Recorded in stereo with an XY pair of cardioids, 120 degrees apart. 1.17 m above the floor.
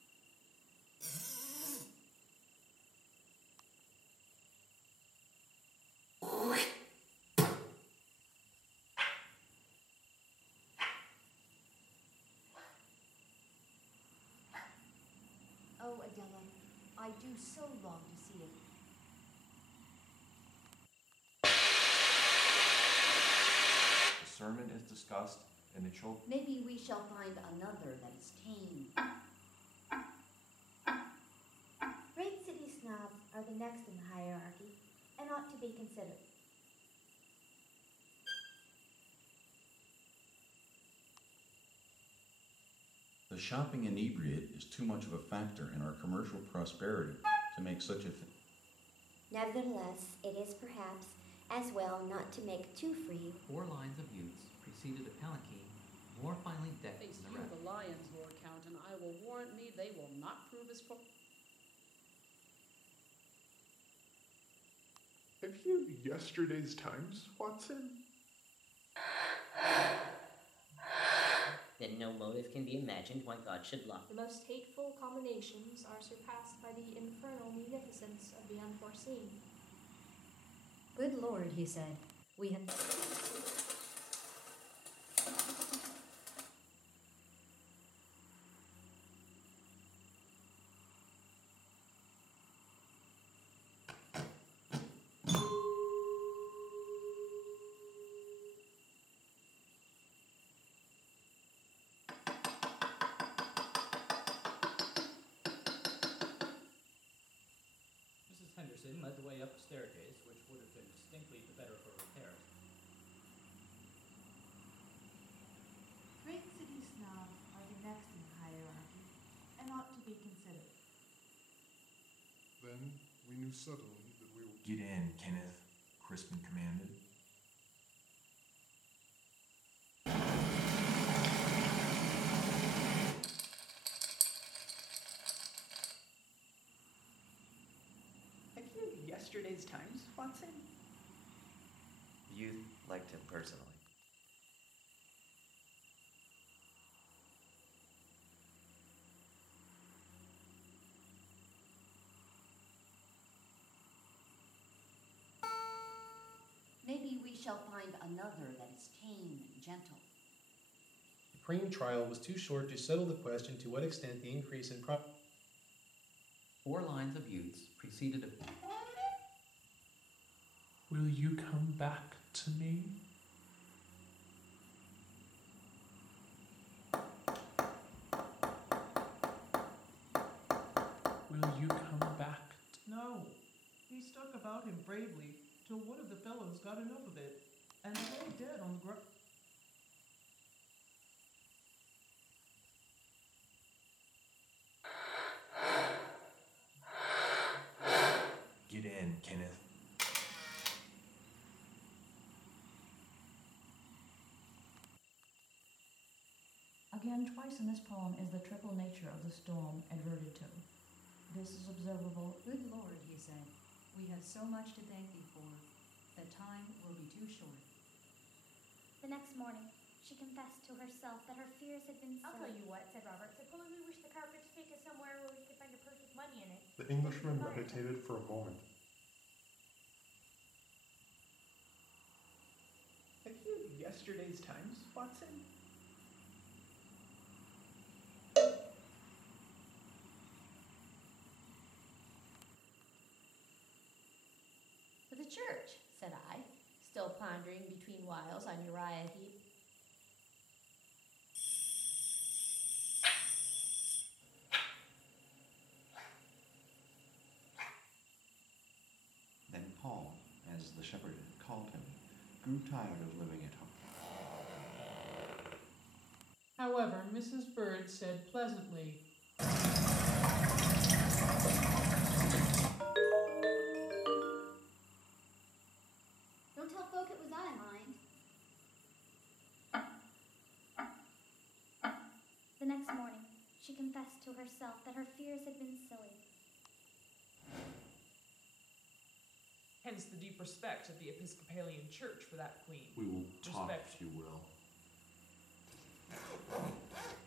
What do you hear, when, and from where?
1.0 s a zipper: straight ahead, 0.6 m
6.2 s throat clearing: 15° right, 0.7 m
9.0 s a whoosh: 5° left, 0.8 m
15.8 s a woman speaking: 5° left, 0.7 m
21.4 s a hiss: 25° left, 0.5 m
24.2 s a man speaking: 5° left, 0.7 m
26.3 s a woman speaking: 65° left, 0.5 m
29.0 s ticking: 10° left, 0.6 m
32.2 s a woman speaking: straight ahead, 0.6 m
38.3 s a violin: 10° left, 0.7 m
43.3 s a man speaking: straight ahead, 0.7 m
47.2 s a flute: 15° right, 0.6 m
49.3 s a woman speaking: 30° right, 0.6 m
53.5 s a man speaking: 15° left, 0.7 m
57.0 s a woman speaking: 35° right, 0.5 m
65.4 s a man speaking: 5° left, 0.5 m
69.0 s breathing: 35° right, 0.6 m
71.8 s a man speaking: 45° left, 0.5 m
74.1 s a woman speaking: 70° right, 0.5 m
81.0 s a woman speaking: 10° right, 0.6 m
82.7 s a bird: 40° left, 0.5 m
93.9 s tape being pulled: 10° right, 0.7 m
95.3 s a clink: 10° right, 0.6 m
102.1 s hammering: 10° left, 0.7 m
108.3 s a man speaking: 10° left, 0.6 m
112.0 s a pop: straight ahead, 0.6 m
116.2 s a woman speaking: 15° right, 0.7 m
122.6 s a man speaking: 20° right, 0.5 m
124.6 s a man speaking: straight ahead, 0.8 m
130.1 s boiling: 65° right, 0.7 m
133.2 s a rattle: 40° right, 0.6 m
138.6 s a man speaking: 30° left, 0.6 m
142.3 s a man speaking: 50° right, 0.5 m
155.4 s a guitar: 50° left, 0.5 m
156.8 s a woman speaking: 30° right, 0.6 m
161.3 s a man speaking: straight ahead, 0.7 m
166.7 s a man speaking: 60° left, 0.6 m
168.4 s a squeak: 5° left, 0.7 m
170.9 s a woman speaking: 10° right, 0.7 m
176.9 s tapping: 25° left, 0.5 m
181.3 s a woman speaking: 35° left, 0.6 m
182.9 s a woman speaking: straight ahead, 0.8 m
187.9 s a gunshot: 25° right, 0.7 m
194.8 s breathing: 15° left, 0.6 m
198.7 s a man speaking: 5° right, 0.6 m
200.0 s a camera shutter: straight ahead, 0.5 m
206.9 s a woman speaking: straight ahead, 0.8 m
212.4 s a woman speaking: 70° left, 0.6 m
219.0 s a woman speaking: 10° right, 0.7 m
222.2 s a woman speaking: straight ahead, 0.7 m
226.8 s a man speaking: 30° left, 0.5 m
233.2 s a man speaking: 40° right, 0.5 m
238.4 s a cowbell: 45° right, 0.5 m
245.1 s a woman speaking: 45° right, 0.6 m
251.3 s a bell: 60° left, 0.5 m
253.0 s a whoosh: 60° left, 0.6 m
259.5 s a man speaking: 65° right, 0.6 m
263.8 s a zipper: 5° left, 0.8 m
266.6 s a woman speaking: straight ahead, 0.7 m
269.4 s dripping: 5° right, 0.6 m
272.8 s a ringtone: 5° right, 0.6 m
276.6 s a woman speaking: 15° left, 0.6 m
279.7 s ticking: 50° left, 0.5 m
282.6 s a woman speaking: 35° left, 0.5 m
287.4 s a whoosh: 45° left, 0.6 m
289.8 s a woman speaking: 5° left, 0.7 m
293.0 s a man speaking: 20° left, 0.7 m
295.7 s a zipper: 10° left, 0.7 m